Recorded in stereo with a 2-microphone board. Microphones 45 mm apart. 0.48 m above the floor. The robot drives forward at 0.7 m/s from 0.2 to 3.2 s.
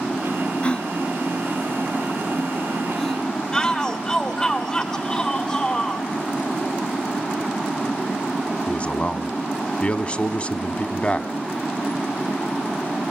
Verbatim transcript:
He was alone. The other soldiers had been beaten back.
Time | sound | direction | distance
0.6 | a gasp | 25° left (ahead or behind) | 0.6 m
3.5 | a shout | 15° left (ahead or behind) | 1.3 m
8.7 | a man speaking | 25° left (ahead or behind) | 1.0 m